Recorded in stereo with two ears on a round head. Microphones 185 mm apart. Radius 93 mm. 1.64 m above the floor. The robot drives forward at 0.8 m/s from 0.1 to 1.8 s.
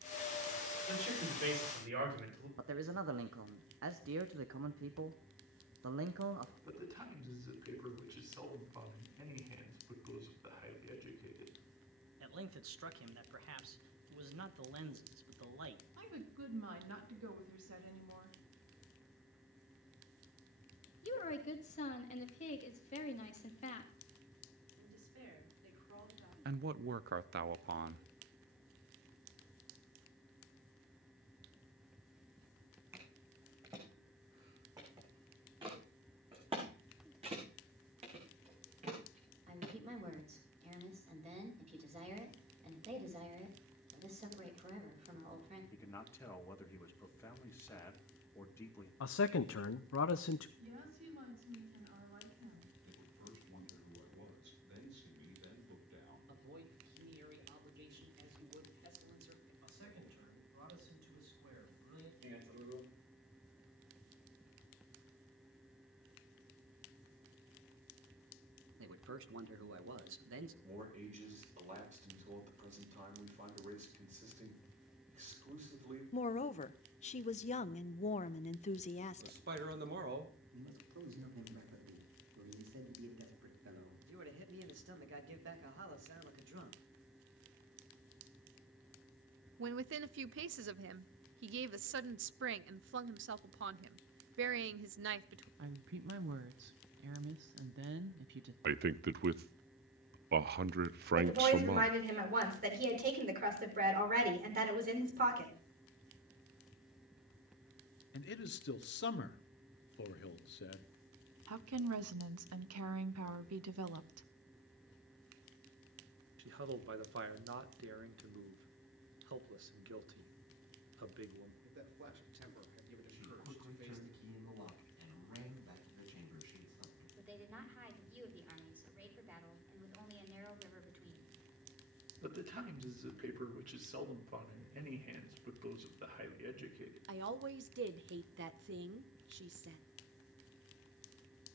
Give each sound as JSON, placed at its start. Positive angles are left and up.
{"t": 0.9, "sound": "a man speaking", "side_deg": -45, "distance_m": 9.0}
{"t": 2.6, "sound": "a man speaking", "side_deg": -70, "distance_m": 0.9}
{"t": 6.6, "sound": "a man speaking", "side_deg": -20, "distance_m": 9.0}
{"t": 12.2, "sound": "a man speaking", "side_deg": -70, "distance_m": 1.4}
{"t": 16.0, "sound": "a woman speaking", "side_deg": -75, "distance_m": 3.0}
{"t": 21.0, "sound": "a woman speaking", "side_deg": 35, "distance_m": 2.5}
{"t": 24.8, "sound": "a woman speaking", "side_deg": -80, "distance_m": 6.0}
{"t": 26.4, "sound": "a man speaking", "side_deg": -50, "distance_m": 0.6}
{"t": 32.9, "sound": "footsteps", "side_deg": -15, "distance_m": 7.0}
{"t": 39.5, "sound": "a woman speaking", "side_deg": -35, "distance_m": 7.5}
{"t": 45.7, "sound": "a man speaking", "side_deg": 10, "distance_m": 1.9}
{"t": 49.0, "sound": "a man speaking", "side_deg": 70, "distance_m": 0.7}
{"t": 50.6, "sound": "a woman speaking", "side_deg": -35, "distance_m": 6.0}
{"t": 52.8, "sound": "a man speaking", "side_deg": -65, "distance_m": 6.5}
{"t": 56.3, "sound": "a man speaking", "side_deg": -55, "distance_m": 4.5}
{"t": 59.6, "sound": "a man speaking", "side_deg": -70, "distance_m": 8.5}
{"t": 62.2, "sound": "a man speaking", "side_deg": -65, "distance_m": 5.5}
{"t": 68.8, "sound": "a man speaking", "side_deg": -70, "distance_m": 1.5}
{"t": 70.6, "sound": "a man speaking", "side_deg": -40, "distance_m": 7.0}
{"t": 76.1, "sound": "a woman speaking", "side_deg": 35, "distance_m": 0.8}
{"t": 79.2, "sound": "a man speaking", "side_deg": -50, "distance_m": 2.0}
{"t": 80.5, "sound": "a man speaking", "side_deg": -75, "distance_m": 3.5}
{"t": 84.0, "sound": "a man speaking", "side_deg": -65, "distance_m": 2.5}
{"t": 89.6, "sound": "a woman speaking", "side_deg": -55, "distance_m": 0.5}
{"t": 95.6, "sound": "a woman speaking", "side_deg": -60, "distance_m": 0.7}
{"t": 98.6, "sound": "a man speaking", "side_deg": -50, "distance_m": 0.6}
{"t": 101.2, "sound": "a woman speaking", "side_deg": -45, "distance_m": 6.0}
{"t": 108.1, "sound": "a man speaking", "side_deg": 60, "distance_m": 1.0}
{"t": 111.5, "sound": "a woman speaking", "side_deg": -75, "distance_m": 0.9}
{"t": 116.4, "sound": "a man speaking", "side_deg": -65, "distance_m": 1.3}
{"t": 121.6, "sound": "a man speaking", "side_deg": -60, "distance_m": 3.5}
{"t": 123.1, "sound": "a man speaking", "side_deg": -65, "distance_m": 9.5}
{"t": 127.2, "sound": "a woman speaking", "side_deg": -10, "distance_m": 4.0}
{"t": 132.2, "sound": "a man speaking", "side_deg": -35, "distance_m": 3.0}
{"t": 137.1, "sound": "a woman speaking", "side_deg": -60, "distance_m": 1.1}